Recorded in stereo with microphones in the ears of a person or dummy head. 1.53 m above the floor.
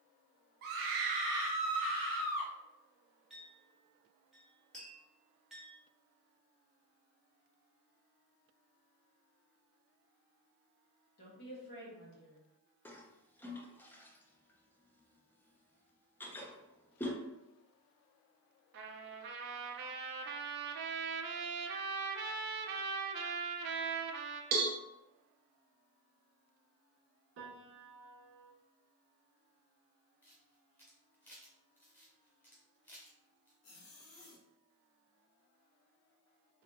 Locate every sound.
0.6 s a scream: 50° right (ahead or behind), 0.8 m; by 2.5 s 20° left (ahead or behind), 1.4 m
3.3 s a clink: centre (ahead or behind), 0.7 m
4.7 s tapping: 5° left (ahead or behind), 2.0 m
11.2 s a woman speaking: 50° left (ahead or behind), 1.5 m
12.8 s a toilet flushing: 10° left (ahead or behind), 0.6 m
18.7 s a trumpet: 55° right (ahead or behind), 0.5 m
24.5 s a cowbell: 45° right (ahead or behind), 0.8 m
27.4 s a piano: 60° right (ahead or behind), 1.3 m
30.2 s a camera shutter: 10° left (ahead or behind), 0.6 m
33.6 s a zipper: 60° left (ahead or behind), 1.3 m